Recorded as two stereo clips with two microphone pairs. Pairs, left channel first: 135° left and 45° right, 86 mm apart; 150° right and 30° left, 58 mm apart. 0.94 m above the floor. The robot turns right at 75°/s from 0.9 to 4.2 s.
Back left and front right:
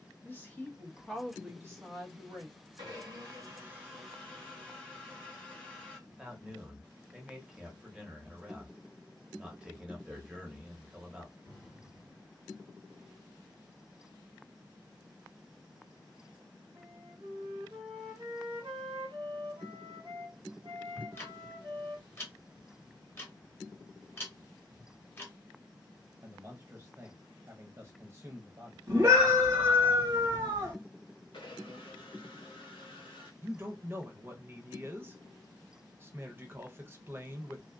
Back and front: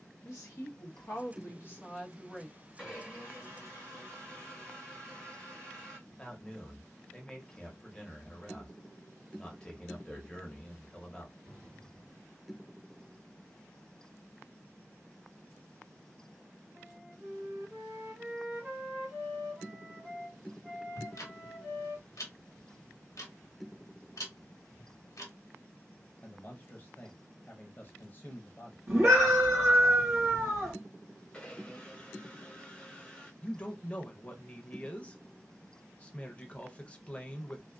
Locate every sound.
0.2 s a woman speaking: 160° right, 1.0 m; by 2.6 s 35° right, 1.0 m
2.8 s a blender: 50° right, 1.7 m; by 6.0 s 55° left, 1.7 m
6.1 s a man speaking: 110° right, 0.8 m
11.4 s an explosion: 30° left, 1.7 m
16.8 s a flute: 25° right, 1.3 m
21.0 s ticking: 160° right, 0.8 m
26.2 s a man speaking: 100° right, 0.6 m
28.9 s a scream: 5° left, 1.3 m
31.3 s a blender: 140° left, 0.9 m
33.4 s a man speaking: 95° right, 0.6 m